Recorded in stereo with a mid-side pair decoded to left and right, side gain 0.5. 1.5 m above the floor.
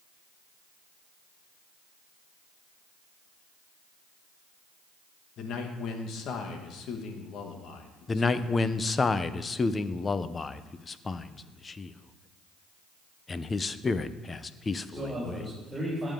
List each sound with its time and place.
5.4 s a man speaking: 60° left, 2 m
8.1 s a man speaking: 30° left, 0.8 m
14.9 s a man speaking: 10° right, 7 m